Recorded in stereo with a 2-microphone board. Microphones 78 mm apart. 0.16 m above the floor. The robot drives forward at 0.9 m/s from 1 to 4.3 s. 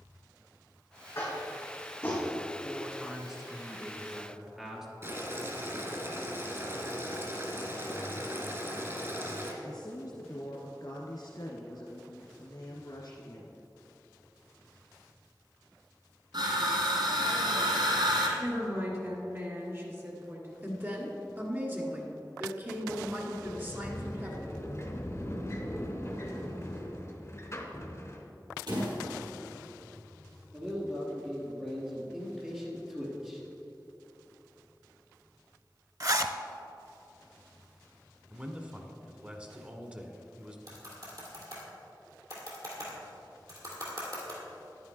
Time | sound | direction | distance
1.1 | tapping | 35° left (ahead or behind) | 3.5 m
2.6 | a man speaking | 10° right (ahead or behind) | 1.2 m
5.0 | boiling | 35° right (ahead or behind) | 1.8 m
9.6 | a woman speaking | 55° left (ahead or behind) | 1.7 m
16.3 | crushing | 75° right (ahead or behind) | 1.8 m
18.4 | a woman speaking | 35° right (ahead or behind) | 2 m
20.6 | a woman speaking | 25° right (ahead or behind) | 1.9 m
23.4 | a sliding door | 40° left (ahead or behind) | 1.2 m
28.7 | a door slam | 75° right (ahead or behind) | 3.5 m
30.5 | a man speaking | 10° right (ahead or behind) | 3 m
36.0 | a zipper | 50° right (ahead or behind) | 0.5 m
38.3 | a man speaking | 15° right (ahead or behind) | 1.1 m
40.7 | typing on a keyboard | 55° right (ahead or behind) | 3 m